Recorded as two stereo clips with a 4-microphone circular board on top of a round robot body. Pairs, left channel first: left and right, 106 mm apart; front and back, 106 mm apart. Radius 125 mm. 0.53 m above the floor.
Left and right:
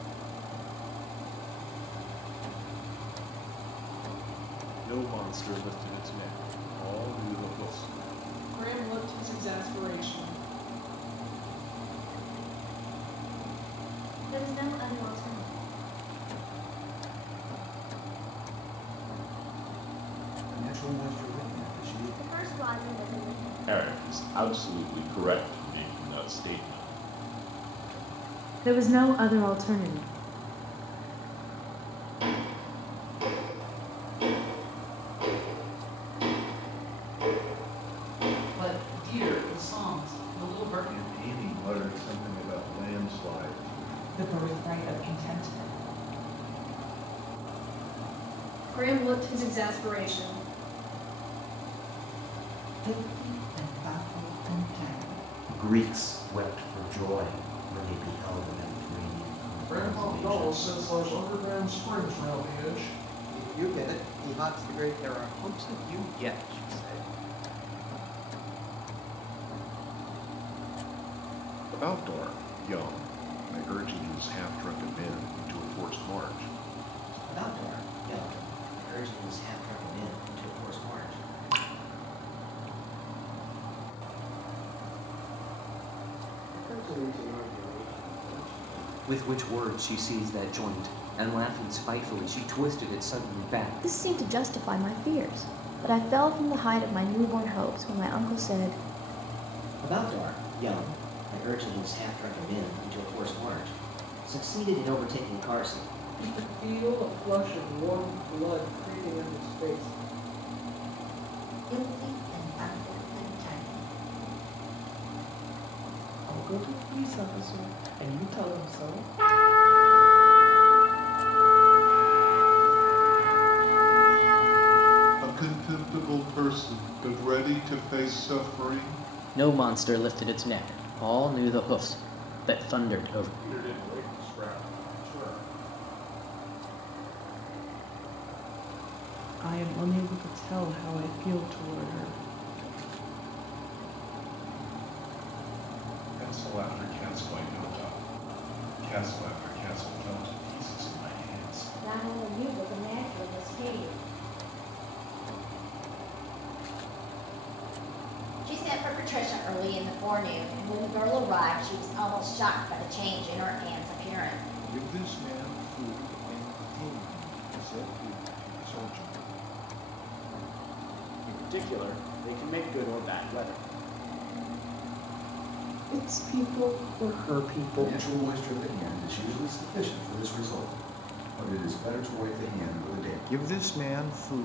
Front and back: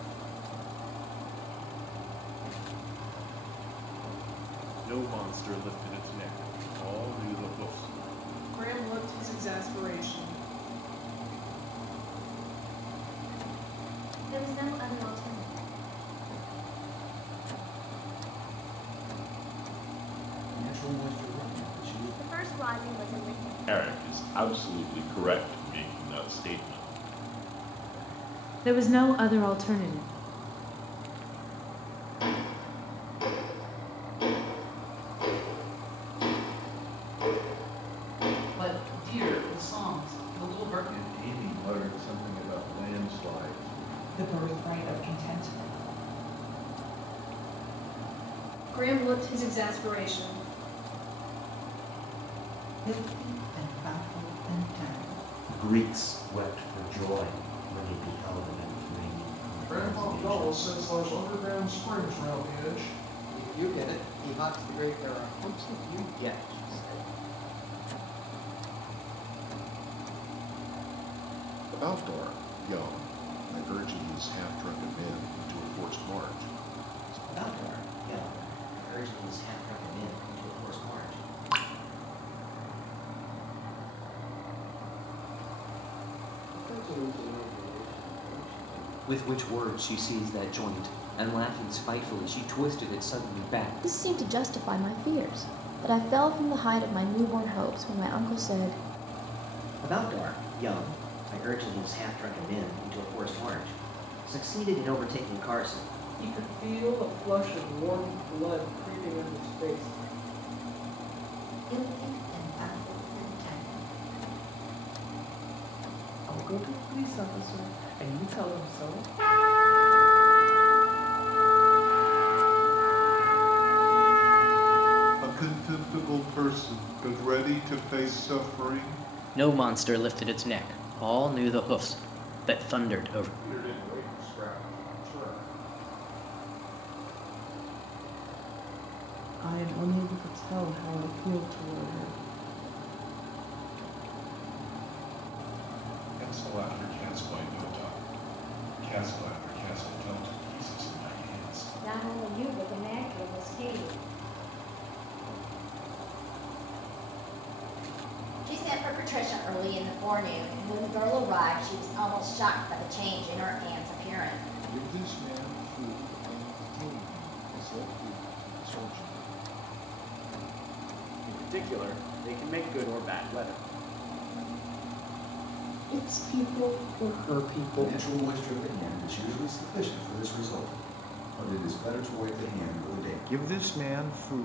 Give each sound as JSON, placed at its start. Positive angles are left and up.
{"t": 4.8, "sound": "a man speaking", "azimuth_deg": 120, "distance_m": 0.9}
{"t": 8.5, "sound": "a woman speaking", "azimuth_deg": -120, "distance_m": 1.5}
{"t": 14.3, "sound": "a woman speaking", "azimuth_deg": 135, "distance_m": 2.0}
{"t": 20.5, "sound": "a man speaking", "azimuth_deg": -25, "distance_m": 3.5}
{"t": 22.2, "sound": "a woman speaking", "azimuth_deg": -80, "distance_m": 1.0}
{"t": 23.7, "sound": "a man speaking", "azimuth_deg": -65, "distance_m": 1.3}
{"t": 28.6, "sound": "a woman speaking", "azimuth_deg": -80, "distance_m": 0.9}
{"t": 32.2, "sound": "ticking", "azimuth_deg": -50, "distance_m": 0.5}
{"t": 38.6, "sound": "a man speaking", "azimuth_deg": -75, "distance_m": 4.5}
{"t": 40.9, "sound": "a man speaking", "azimuth_deg": -165, "distance_m": 2.5}
{"t": 44.1, "sound": "a woman speaking", "azimuth_deg": -50, "distance_m": 3.5}
{"t": 48.7, "sound": "a woman speaking", "azimuth_deg": -25, "distance_m": 4.5}
{"t": 52.9, "sound": "a woman speaking", "azimuth_deg": -70, "distance_m": 3.5}
{"t": 55.5, "sound": "a man speaking", "azimuth_deg": -25, "distance_m": 4.0}
{"t": 59.7, "sound": "a woman speaking", "azimuth_deg": -75, "distance_m": 3.0}
{"t": 63.3, "sound": "a man speaking", "azimuth_deg": -35, "distance_m": 1.6}
{"t": 65.0, "sound": "a man speaking", "azimuth_deg": 5, "distance_m": 1.2}
{"t": 71.7, "sound": "a man speaking", "azimuth_deg": 160, "distance_m": 1.1}
{"t": 77.3, "sound": "a man speaking", "azimuth_deg": -45, "distance_m": 4.5}
{"t": 81.5, "sound": "dripping", "azimuth_deg": -100, "distance_m": 0.6}
{"t": 86.5, "sound": "a man speaking", "azimuth_deg": -30, "distance_m": 2.0}
{"t": 89.1, "sound": "a man speaking", "azimuth_deg": -40, "distance_m": 1.2}
{"t": 93.8, "sound": "a woman speaking", "azimuth_deg": -145, "distance_m": 0.8}
{"t": 99.8, "sound": "a man speaking", "azimuth_deg": -105, "distance_m": 1.2}
{"t": 106.2, "sound": "a woman speaking", "azimuth_deg": -90, "distance_m": 2.0}
{"t": 111.7, "sound": "a woman speaking", "azimuth_deg": -40, "distance_m": 3.5}
{"t": 116.3, "sound": "a woman speaking", "azimuth_deg": -70, "distance_m": 1.4}
{"t": 119.2, "sound": "a trumpet", "azimuth_deg": -45, "distance_m": 4.5}
{"t": 125.2, "sound": "a man speaking", "azimuth_deg": -125, "distance_m": 1.7}
{"t": 129.3, "sound": "a man speaking", "azimuth_deg": 90, "distance_m": 0.8}
{"t": 133.4, "sound": "a man speaking", "azimuth_deg": -125, "distance_m": 1.8}
{"t": 139.4, "sound": "a woman speaking", "azimuth_deg": -170, "distance_m": 0.9}
{"t": 146.2, "sound": "a man speaking", "azimuth_deg": -155, "distance_m": 3.0}
{"t": 151.8, "sound": "a woman speaking", "azimuth_deg": -80, "distance_m": 1.4}
{"t": 158.5, "sound": "a woman speaking", "azimuth_deg": -130, "distance_m": 3.0}
{"t": 164.7, "sound": "a man speaking", "azimuth_deg": 160, "distance_m": 0.9}
{"t": 171.3, "sound": "a man speaking", "azimuth_deg": 125, "distance_m": 1.3}
{"t": 175.9, "sound": "a woman speaking", "azimuth_deg": -30, "distance_m": 1.5}
{"t": 177.8, "sound": "a man speaking", "azimuth_deg": -50, "distance_m": 3.0}
{"t": 183.3, "sound": "a man speaking", "azimuth_deg": 130, "distance_m": 0.7}